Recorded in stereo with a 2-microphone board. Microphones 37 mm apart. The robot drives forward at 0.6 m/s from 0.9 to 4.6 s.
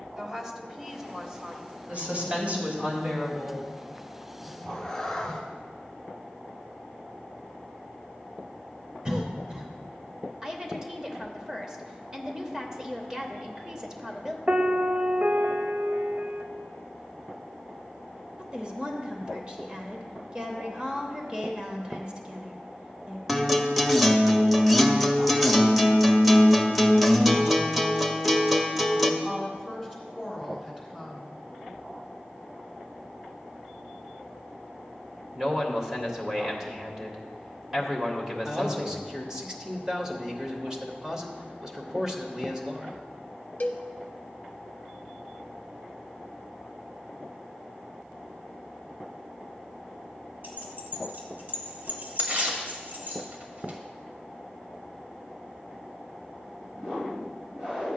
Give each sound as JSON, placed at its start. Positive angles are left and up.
{"t": 0.2, "sound": "a woman speaking", "side_deg": -15, "distance_m": 1.1}
{"t": 1.9, "sound": "a woman speaking", "side_deg": -40, "distance_m": 2.5}
{"t": 4.4, "sound": "a cat meowing", "side_deg": 5, "distance_m": 1.8}
{"t": 9.1, "sound": "a cough", "side_deg": -25, "distance_m": 1.0}
{"t": 10.4, "sound": "a woman speaking", "side_deg": -20, "distance_m": 0.9}
{"t": 14.5, "sound": "a piano", "side_deg": -45, "distance_m": 0.6}
{"t": 18.4, "sound": "a woman speaking", "side_deg": -25, "distance_m": 1.0}
{"t": 23.3, "sound": "a guitar", "side_deg": 0, "distance_m": 0.7}
{"t": 29.2, "sound": "a woman speaking", "side_deg": -10, "distance_m": 3.0}
{"t": 35.4, "sound": "a man speaking", "side_deg": -15, "distance_m": 1.1}
{"t": 38.4, "sound": "a man speaking", "side_deg": -20, "distance_m": 1.1}
{"t": 43.6, "sound": "a cowbell", "side_deg": 45, "distance_m": 0.8}
{"t": 50.4, "sound": "keys jangling", "side_deg": -55, "distance_m": 1.7}
{"t": 52.2, "sound": "tearing paper", "side_deg": -50, "distance_m": 1.3}
{"t": 56.7, "sound": "a whoosh", "side_deg": -35, "distance_m": 3.5}